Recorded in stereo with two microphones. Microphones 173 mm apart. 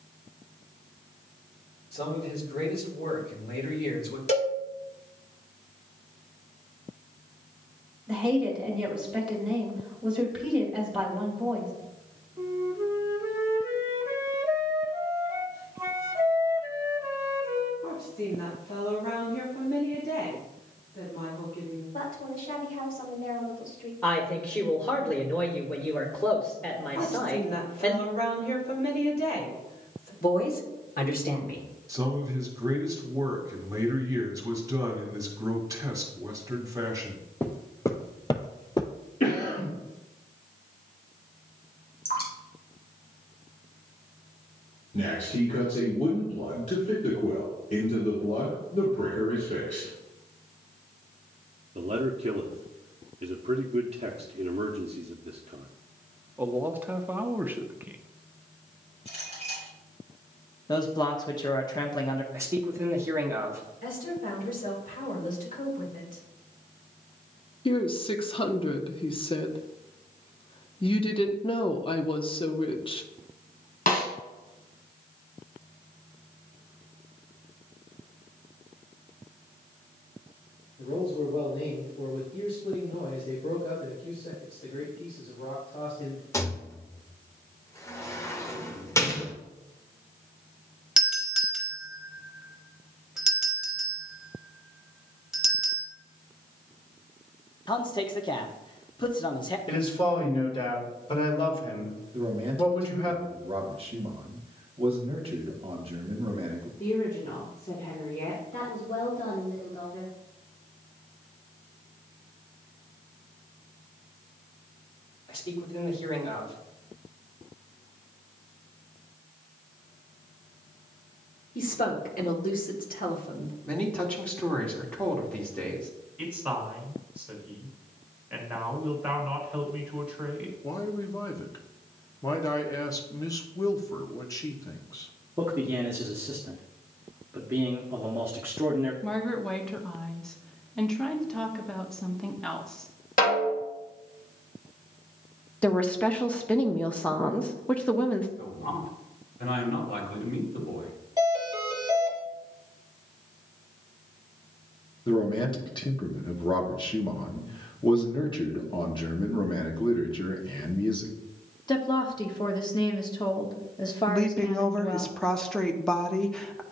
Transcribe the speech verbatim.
Some of his greatest work in later years was the hated and yet respected name was repeated as by one voice. I've seen that fellow around here for many a day, said Michael, giving that to a shabby house on the narrow little street. I think she will hardly annoy you when you are close at my I've side. I've seen that fellow and around here for many a day. Boys, understand me. Some of his greatest work in later years was done in this grotesque Western fashion. Next, he cuts a wooden plug to fit the quill. Into the plug, the pricker is fixed. The letter killeth is a pretty good text in emergencies of this time. A lost half hour, said the king. Those blocks which you are trampling under, I speak within the hearing of. Esther found herself powerless to cope with it. Here's six hundred, he said. You didn't know I was so rich. The rolls were well named, for with ear-splitting noise they broke up in a few seconds, the great pieces of rock tossed in. Hans takes the cap, puts it on his head. It is folly, no doubt, but I love him. The romantic. What would you have? Robert Schumann was nurtured on German romantic. The original, said Henriette. That was well done, little daughter. I speak within the hearing of. He spoke in a lucid telephone. Many touching stories are told of these days. It's thine, said he. And now wilt thou not help me to a trade? Why revive it? Might I ask Miss Wilfer what she thinks? Book began as his assistant, but being of a most extraordinary... Margaret wiped her eyes and tried to talk about something else. There were special spinning wheel songs, which the women... Go on, and I am not likely to meet the boy. The romantic temperament of Robert Schumann was nurtured on German romantic literature and music. Step lofty, for this name is told, as far as leaping over his prostrate body,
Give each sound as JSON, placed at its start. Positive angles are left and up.
{"t": 1.9, "sound": "a man speaking", "side_deg": 70, "distance_m": 2.5}
{"t": 4.3, "sound": "a cowbell", "side_deg": 40, "distance_m": 1.2}
{"t": 8.1, "sound": "a woman speaking", "side_deg": -5, "distance_m": 2.5}
{"t": 12.4, "sound": "a flute", "side_deg": -15, "distance_m": 1.0}
{"t": 17.8, "sound": "a woman speaking", "side_deg": 70, "distance_m": 2.0}
{"t": 21.9, "sound": "a woman speaking", "side_deg": 55, "distance_m": 3.0}
{"t": 24.0, "sound": "a woman speaking", "side_deg": 15, "distance_m": 1.1}
{"t": 26.9, "sound": "a woman speaking", "side_deg": 65, "distance_m": 3.0}
{"t": 30.2, "sound": "a woman speaking", "side_deg": 60, "distance_m": 1.4}
{"t": 31.9, "sound": "a man speaking", "side_deg": -20, "distance_m": 1.6}
{"t": 37.4, "sound": "footsteps", "side_deg": 15, "distance_m": 0.9}
{"t": 39.2, "sound": "a cough", "side_deg": 50, "distance_m": 1.8}
{"t": 42.0, "sound": "dripping", "side_deg": 65, "distance_m": 2.0}
{"t": 44.9, "sound": "a man speaking", "side_deg": 50, "distance_m": 2.5}
{"t": 51.8, "sound": "a man speaking", "side_deg": -40, "distance_m": 0.7}
{"t": 56.4, "sound": "a man speaking", "side_deg": -10, "distance_m": 0.6}
{"t": 59.0, "sound": "a clink", "side_deg": 80, "distance_m": 3.5}
{"t": 60.7, "sound": "a man speaking", "side_deg": 25, "distance_m": 0.7}
{"t": 62.3, "sound": "a man speaking", "side_deg": -15, "distance_m": 0.9}
{"t": 63.8, "sound": "a woman speaking", "side_deg": 50, "distance_m": 2.5}
{"t": 67.7, "sound": "a woman speaking", "side_deg": 30, "distance_m": 0.6}
{"t": 73.9, "sound": "a snare drum", "side_deg": 50, "distance_m": 1.8}
{"t": 80.8, "sound": "a man speaking", "side_deg": 60, "distance_m": 2.5}
{"t": 86.3, "sound": "a rattle", "side_deg": 20, "distance_m": 0.8}
{"t": 91.0, "sound": "a doorbell", "side_deg": -5, "distance_m": 1.4}
{"t": 97.7, "sound": "a man speaking", "side_deg": 25, "distance_m": 0.7}
{"t": 99.7, "sound": "a man speaking", "side_deg": 30, "distance_m": 1.8}
{"t": 102.1, "sound": "a man speaking", "side_deg": -35, "distance_m": 1.3}
{"t": 106.8, "sound": "a woman speaking", "side_deg": 45, "distance_m": 1.6}
{"t": 108.5, "sound": "a woman speaking", "side_deg": 50, "distance_m": 1.7}
{"t": 115.3, "sound": "a man speaking", "side_deg": 35, "distance_m": 2.5}
{"t": 121.5, "sound": "a woman speaking", "side_deg": 55, "distance_m": 1.4}
{"t": 123.6, "sound": "a man speaking", "side_deg": 10, "distance_m": 1.3}
{"t": 126.2, "sound": "a man speaking", "side_deg": -10, "distance_m": 2.0}
{"t": 130.6, "sound": "a man speaking", "side_deg": 20, "distance_m": 0.8}
{"t": 135.4, "sound": "a man speaking", "side_deg": -15, "distance_m": 1.0}
{"t": 139.0, "sound": "a woman speaking", "side_deg": 5, "distance_m": 0.8}
{"t": 143.2, "sound": "a snare drum", "side_deg": 55, "distance_m": 1.8}
{"t": 145.6, "sound": "a woman speaking", "side_deg": 10, "distance_m": 0.6}
{"t": 148.4, "sound": "a man speaking", "side_deg": 65, "distance_m": 3.0}
{"t": 151.2, "sound": "a doorbell", "side_deg": -25, "distance_m": 1.7}
{"t": 155.1, "sound": "a man speaking", "side_deg": 30, "distance_m": 0.9}
{"t": 161.7, "sound": "a woman speaking", "side_deg": 25, "distance_m": 0.9}
{"t": 164.1, "sound": "a woman speaking", "side_deg": 5, "distance_m": 0.6}